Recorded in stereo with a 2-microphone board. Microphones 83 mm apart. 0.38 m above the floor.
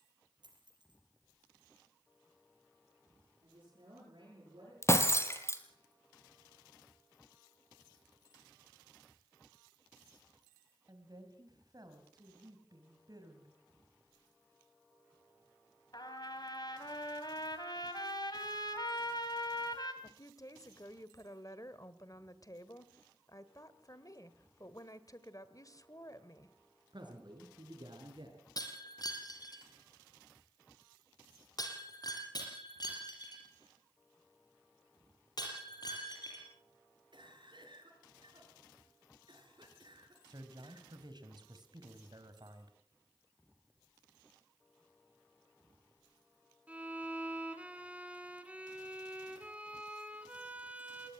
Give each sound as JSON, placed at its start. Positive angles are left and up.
{"t": 0.4, "sound": "a dropped coin", "side_deg": -60, "distance_m": 5.0}
{"t": 3.4, "sound": "a woman speaking", "side_deg": -70, "distance_m": 9.0}
{"t": 4.8, "sound": "breaking glass", "side_deg": 30, "distance_m": 1.7}
{"t": 10.9, "sound": "a woman speaking", "side_deg": -50, "distance_m": 3.0}
{"t": 15.9, "sound": "a trumpet", "side_deg": 55, "distance_m": 2.5}
{"t": 20.0, "sound": "a woman speaking", "side_deg": 45, "distance_m": 1.3}
{"t": 26.9, "sound": "a man speaking", "side_deg": -65, "distance_m": 5.0}
{"t": 28.6, "sound": "breaking glass", "side_deg": 50, "distance_m": 3.0}
{"t": 32.4, "sound": "breaking glass", "side_deg": 55, "distance_m": 5.0}
{"t": 37.1, "sound": "a cough", "side_deg": -65, "distance_m": 7.5}
{"t": 40.3, "sound": "a man speaking", "side_deg": -60, "distance_m": 2.5}
{"t": 46.7, "sound": "a violin", "side_deg": -15, "distance_m": 2.5}